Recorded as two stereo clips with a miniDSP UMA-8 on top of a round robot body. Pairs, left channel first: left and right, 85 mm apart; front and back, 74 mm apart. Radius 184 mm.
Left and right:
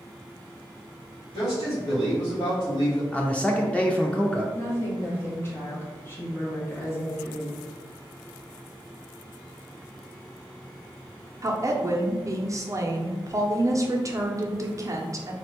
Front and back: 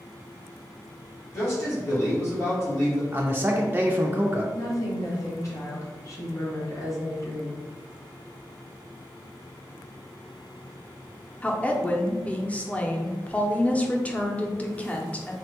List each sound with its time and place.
1.3 s a man speaking: 45° left, 1.6 m
3.1 s a man speaking: 155° left, 0.6 m
4.5 s a woman speaking: 35° left, 1.3 m
11.4 s a woman speaking: 65° right, 0.7 m